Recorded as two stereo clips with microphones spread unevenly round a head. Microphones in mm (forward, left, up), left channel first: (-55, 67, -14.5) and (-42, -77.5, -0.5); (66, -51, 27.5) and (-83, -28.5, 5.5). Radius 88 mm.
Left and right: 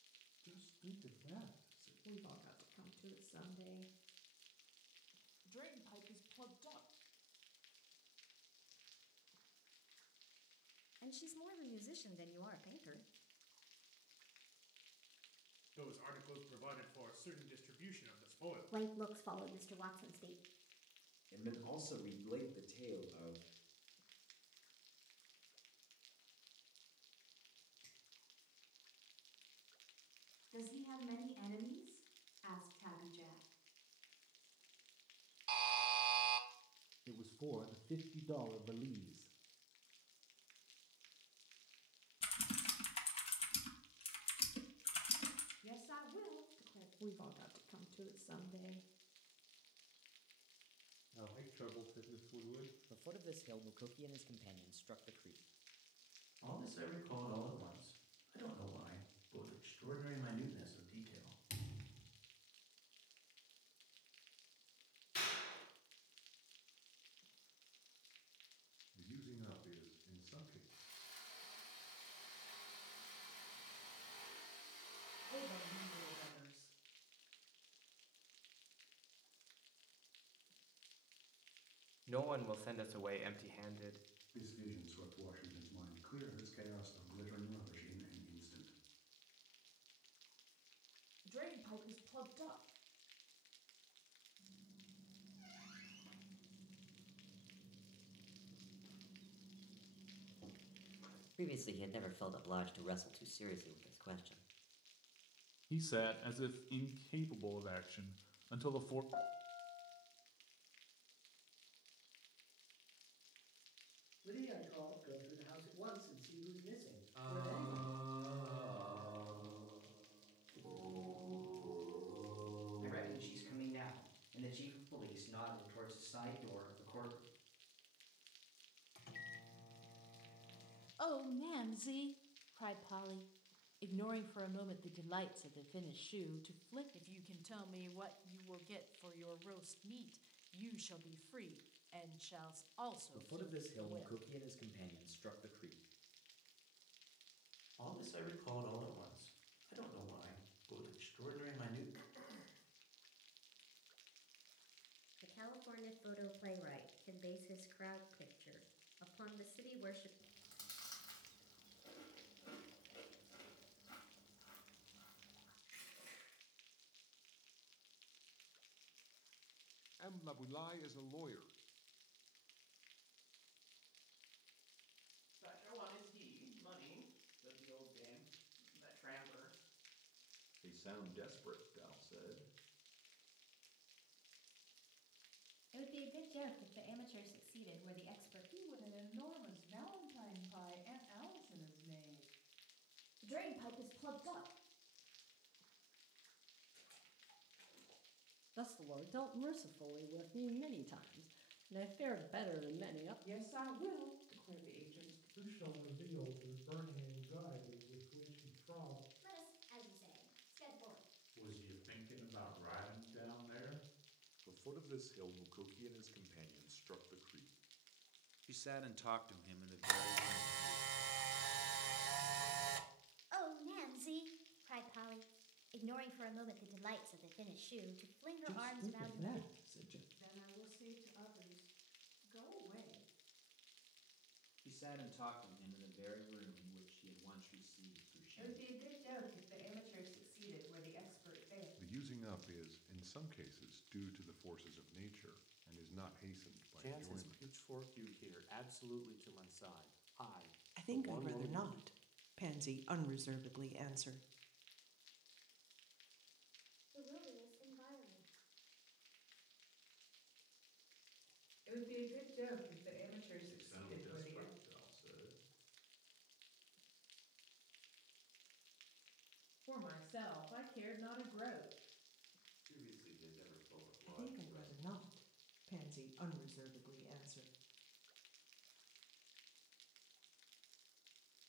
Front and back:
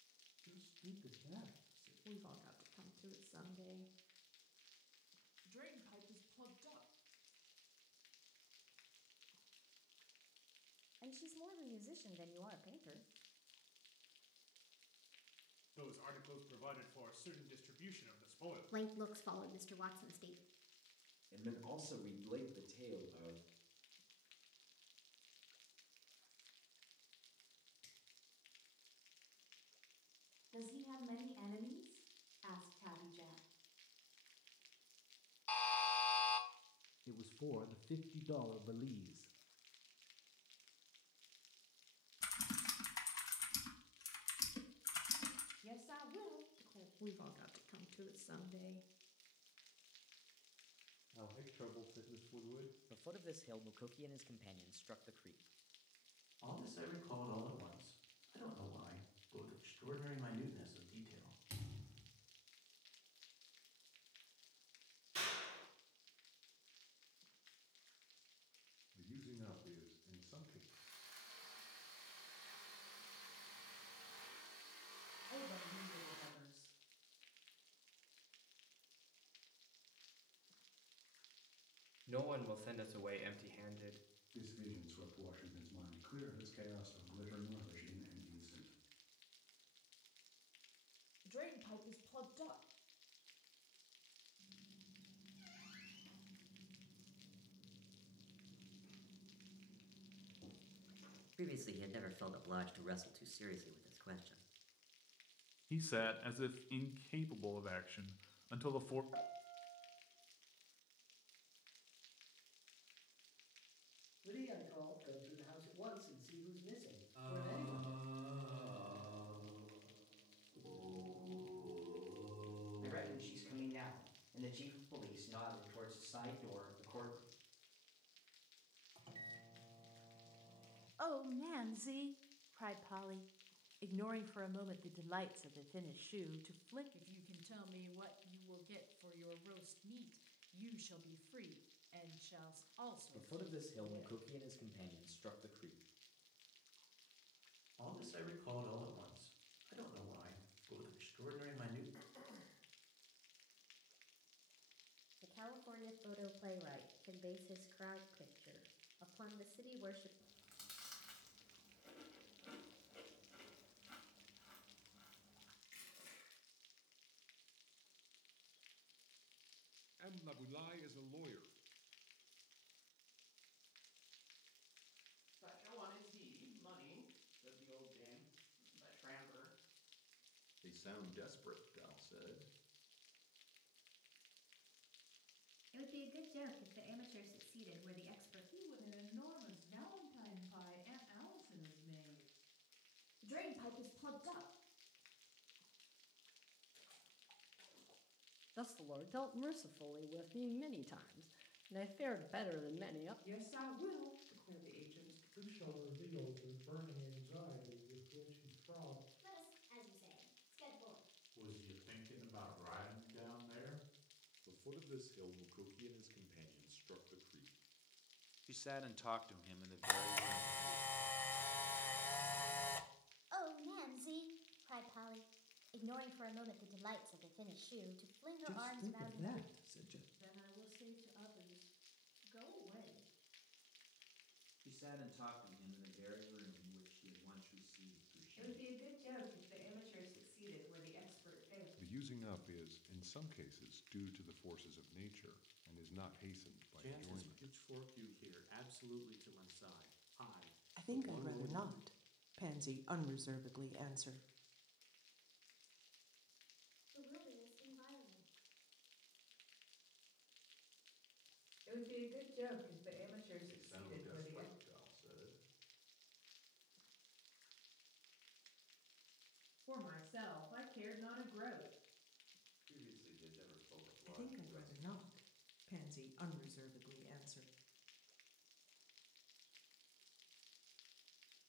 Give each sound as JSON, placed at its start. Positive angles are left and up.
{"t": 0.4, "sound": "a man speaking", "azimuth_deg": 155, "distance_m": 1.4}
{"t": 2.0, "sound": "a woman speaking", "azimuth_deg": 100, "distance_m": 0.8}
{"t": 5.5, "sound": "a woman speaking", "azimuth_deg": 150, "distance_m": 1.2}
{"t": 11.0, "sound": "a woman speaking", "azimuth_deg": 95, "distance_m": 0.5}
{"t": 15.8, "sound": "a man speaking", "azimuth_deg": 50, "distance_m": 1.3}
{"t": 18.7, "sound": "a woman speaking", "azimuth_deg": 15, "distance_m": 0.9}
{"t": 21.3, "sound": "a man speaking", "azimuth_deg": 120, "distance_m": 1.9}
{"t": 27.8, "sound": "a finger snap", "azimuth_deg": 30, "distance_m": 2.5}
{"t": 30.5, "sound": "a woman speaking", "azimuth_deg": 105, "distance_m": 2.5}
{"t": 35.5, "sound": "a buzzer", "azimuth_deg": -70, "distance_m": 0.9}
{"t": 37.1, "sound": "a man speaking", "azimuth_deg": 10, "distance_m": 0.5}
{"t": 42.2, "sound": "typing on a keyboard", "azimuth_deg": 45, "distance_m": 0.7}
{"t": 45.6, "sound": "a woman speaking", "azimuth_deg": 85, "distance_m": 1.5}
{"t": 47.0, "sound": "a woman speaking", "azimuth_deg": 30, "distance_m": 0.9}
{"t": 51.1, "sound": "a man speaking", "azimuth_deg": 55, "distance_m": 1.0}
{"t": 52.9, "sound": "a man speaking", "azimuth_deg": -120, "distance_m": 0.5}
{"t": 56.4, "sound": "a man speaking", "azimuth_deg": 65, "distance_m": 4.0}
{"t": 61.5, "sound": "a thud", "azimuth_deg": 90, "distance_m": 1.0}
{"t": 65.2, "sound": "a clap", "azimuth_deg": 115, "distance_m": 3.0}
{"t": 68.9, "sound": "a man speaking", "azimuth_deg": 80, "distance_m": 1.4}
{"t": 70.7, "sound": "sawing", "azimuth_deg": 130, "distance_m": 2.0}
{"t": 75.3, "sound": "a woman speaking", "azimuth_deg": 40, "distance_m": 2.5}
{"t": 82.1, "sound": "a man speaking", "azimuth_deg": -165, "distance_m": 0.9}
{"t": 84.3, "sound": "a man speaking", "azimuth_deg": 60, "distance_m": 2.5}
{"t": 91.2, "sound": "a woman speaking", "azimuth_deg": -45, "distance_m": 0.9}
{"t": 94.4, "sound": "a squeak", "azimuth_deg": 25, "distance_m": 2.5}
{"t": 101.4, "sound": "a man speaking", "azimuth_deg": 145, "distance_m": 0.8}
{"t": 105.7, "sound": "a man speaking", "azimuth_deg": 75, "distance_m": 0.5}
{"t": 109.1, "sound": "a piano", "azimuth_deg": 150, "distance_m": 1.2}
{"t": 114.2, "sound": "a man speaking", "azimuth_deg": 55, "distance_m": 3.0}
{"t": 117.2, "sound": "singing", "azimuth_deg": -150, "distance_m": 0.9}
{"t": 122.8, "sound": "a man speaking", "azimuth_deg": 75, "distance_m": 3.0}
{"t": 128.9, "sound": "a microwave", "azimuth_deg": 110, "distance_m": 0.6}
{"t": 131.0, "sound": "a woman speaking", "azimuth_deg": 115, "distance_m": 0.5}
{"t": 136.9, "sound": "a woman speaking", "azimuth_deg": -170, "distance_m": 0.9}
{"t": 143.1, "sound": "a man speaking", "azimuth_deg": 65, "distance_m": 1.2}
{"t": 147.8, "sound": "a man speaking", "azimuth_deg": 130, "distance_m": 2.0}
{"t": 151.9, "sound": "throat clearing", "azimuth_deg": 60, "distance_m": 1.1}
{"t": 155.2, "sound": "a woman speaking", "azimuth_deg": 105, "distance_m": 1.1}
{"t": 160.2, "sound": "chewing", "azimuth_deg": 60, "distance_m": 1.1}
{"t": 165.7, "sound": "crushing", "azimuth_deg": 35, "distance_m": 2.5}
{"t": 170.0, "sound": "a man speaking", "azimuth_deg": 155, "distance_m": 0.5}
{"t": 175.4, "sound": "a man speaking", "azimuth_deg": 65, "distance_m": 2.5}
{"t": 180.6, "sound": "a man speaking", "azimuth_deg": 35, "distance_m": 1.3}
{"t": 185.7, "sound": "a woman speaking", "azimuth_deg": 145, "distance_m": 2.0}
{"t": 188.5, "sound": "a woman speaking", "azimuth_deg": 15, "distance_m": 1.8}
{"t": 193.2, "sound": "a woman speaking", "azimuth_deg": 30, "distance_m": 1.9}
{"t": 196.7, "sound": "footsteps", "azimuth_deg": 60, "distance_m": 4.0}
{"t": 198.6, "sound": "a man speaking", "azimuth_deg": -115, "distance_m": 0.6}
{"t": 203.2, "sound": "a woman speaking", "azimuth_deg": 25, "distance_m": 3.0}
{"t": 205.3, "sound": "a man speaking", "azimuth_deg": 70, "distance_m": 4.5}
{"t": 209.2, "sound": "a woman speaking", "azimuth_deg": 50, "distance_m": 5.0}
{"t": 211.3, "sound": "a man speaking", "azimuth_deg": 75, "distance_m": 3.5}
{"t": 214.5, "sound": "a man speaking", "azimuth_deg": -155, "distance_m": 1.1}
{"t": 218.5, "sound": "a man speaking", "azimuth_deg": -95, "distance_m": 0.6}
{"t": 219.8, "sound": "a camera shutter", "azimuth_deg": -90, "distance_m": 0.8}
{"t": 223.3, "sound": "a woman speaking", "azimuth_deg": -125, "distance_m": 1.0}
{"t": 228.4, "sound": "a man speaking", "azimuth_deg": 40, "distance_m": 0.6}
{"t": 230.2, "sound": "a woman speaking", "azimuth_deg": 105, "distance_m": 2.5}
{"t": 234.7, "sound": "a man speaking", "azimuth_deg": 140, "distance_m": 1.4}
{"t": 238.4, "sound": "a woman speaking", "azimuth_deg": 45, "distance_m": 4.5}
{"t": 241.8, "sound": "a man speaking", "azimuth_deg": 15, "distance_m": 0.5}
{"t": 246.8, "sound": "a man speaking", "azimuth_deg": 165, "distance_m": 1.0}
{"t": 250.8, "sound": "a woman speaking", "azimuth_deg": -130, "distance_m": 0.7}
{"t": 256.9, "sound": "a woman speaking", "azimuth_deg": 10, "distance_m": 3.5}
{"t": 261.7, "sound": "a woman speaking", "azimuth_deg": 95, "distance_m": 4.0}
{"t": 263.5, "sound": "a man speaking", "azimuth_deg": 95, "distance_m": 3.0}
{"t": 269.7, "sound": "a woman speaking", "azimuth_deg": 130, "distance_m": 1.6}
{"t": 272.7, "sound": "a man speaking", "azimuth_deg": 110, "distance_m": 3.0}
{"t": 274.1, "sound": "a woman speaking", "azimuth_deg": 35, "distance_m": 1.2}